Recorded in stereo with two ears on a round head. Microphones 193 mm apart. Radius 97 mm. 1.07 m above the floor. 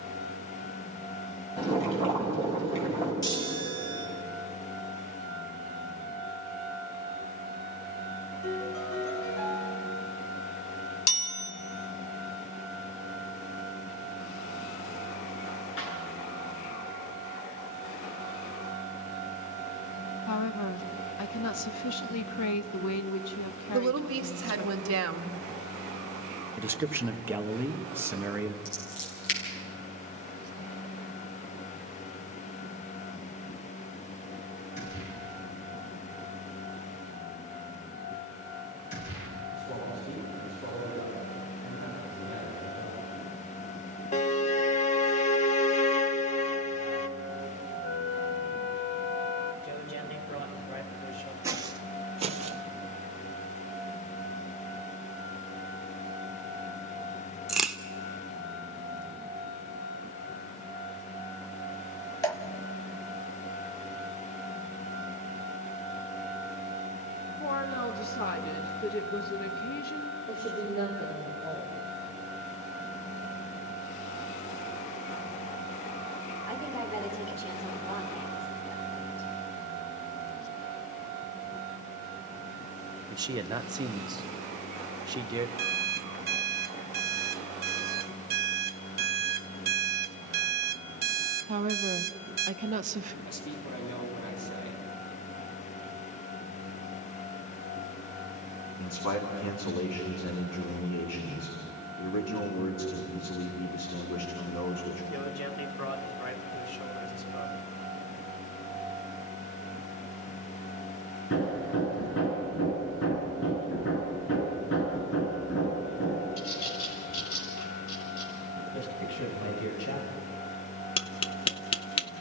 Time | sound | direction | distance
1.6 | boiling | 30° left (ahead or behind) | 5.5 m
3.2 | a chime | 20° left (ahead or behind) | 3.5 m
8.4 | a piano | 75° left (ahead or behind) | 4.5 m
11.1 | a chime | 80° left | 2 m
15.8 | a clap | 65° left (ahead or behind) | 10 m
20.3 | a woman speaking | 75° left (ahead or behind) | 0.9 m
23.7 | a woman speaking | 70° right (ahead or behind) | 1.5 m
26.6 | a man speaking | 10° right (ahead or behind) | 1.2 m
28.6 | scissors | 60° left (ahead or behind) | 6.5 m
34.8 | a gunshot | 35° left (ahead or behind) | 9.5 m
39.5 | a man speaking | 85° left | 7.5 m
44.1 | a violin | 30° left (ahead or behind) | 0.8 m
47.8 | a flute | 55° left (ahead or behind) | 1.3 m
49.6 | a man speaking | 35° left (ahead or behind) | 4.5 m
51.4 | footsteps | 15° right (ahead or behind) | 1.1 m
57.5 | a crack | centre (ahead or behind) | 0.9 m
62.2 | dripping | 15° left (ahead or behind) | 1.3 m
67.4 | a woman speaking | 45° left (ahead or behind) | 1.2 m
70.3 | a woman speaking | 20° left (ahead or behind) | 3 m
76.5 | a woman speaking | 30° left (ahead or behind) | 7 m
83.1 | a man speaking | 20° right (ahead or behind) | 0.9 m
85.6 | an alarm clock | 45° right (ahead or behind) | 1.3 m
91.5 | a woman speaking | 35° right (ahead or behind) | 0.6 m
93.2 | a man speaking | 75° left (ahead or behind) | 3.5 m
98.8 | a man speaking | 85° left | 2.5 m
105.1 | a man speaking | 80° left | 2.5 m
111.3 | hammering | 60° left (ahead or behind) | 5.5 m
116.4 | a bird | 65° left (ahead or behind) | 6.5 m
118.7 | a man speaking | 60° left (ahead or behind) | 7 m
121.0 | tapping | 25° left (ahead or behind) | 0.6 m